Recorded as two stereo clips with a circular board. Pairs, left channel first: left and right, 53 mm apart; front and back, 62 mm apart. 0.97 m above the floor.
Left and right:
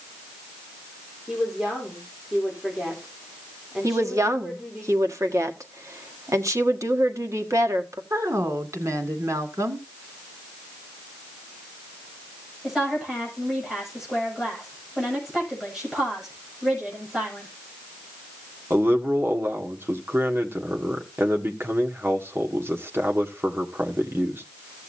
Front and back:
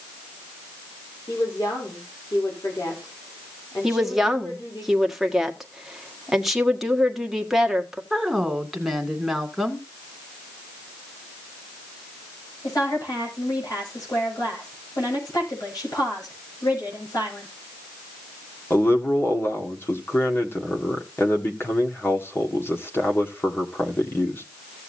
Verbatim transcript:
He was young, he would forget. And he was young, he would forget. And she would do her duty better. Oh, demanded Malcolm. They saw her pass and repass the square of glass, when unexpectedly she paused, rigid and silent. A liberal allowance was granted to her, and a becoming household was established for her private use.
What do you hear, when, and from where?
1.3 s a woman speaking: 10° right, 3 m
3.8 s a woman speaking: 95° right, 1.5 m
8.1 s a woman speaking: 90° right, 2.5 m
12.6 s a woman speaking: 10° right, 5.5 m
18.7 s a man speaking: 50° right, 1.8 m